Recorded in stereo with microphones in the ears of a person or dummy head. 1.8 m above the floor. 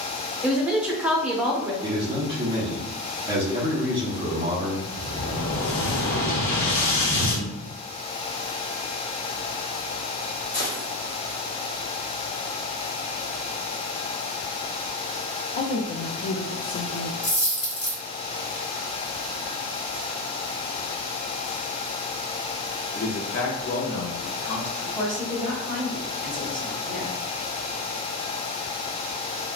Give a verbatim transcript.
It was a miniature copy of Aldeburgh. It is none too many, has every reason for the modern. I think they're not beautiful sometimes. It is a fact well known. Of course, he did not climb it because it was not there.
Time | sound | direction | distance
0.4 | a woman speaking | 10° right (ahead or behind) | 0.5 m
1.8 | a man speaking | 25° right (ahead or behind) | 1.2 m
5.0 | an explosion | 55° left (ahead or behind) | 1.1 m
10.5 | a gunshot | 35° left (ahead or behind) | 1.2 m
15.6 | a woman speaking | 60° left (ahead or behind) | 0.6 m
17.2 | a dropped coin | 40° left (ahead or behind) | 1.7 m
22.9 | a man speaking | 30° left (ahead or behind) | 0.6 m
24.8 | a woman speaking | 10° left (ahead or behind) | 1.7 m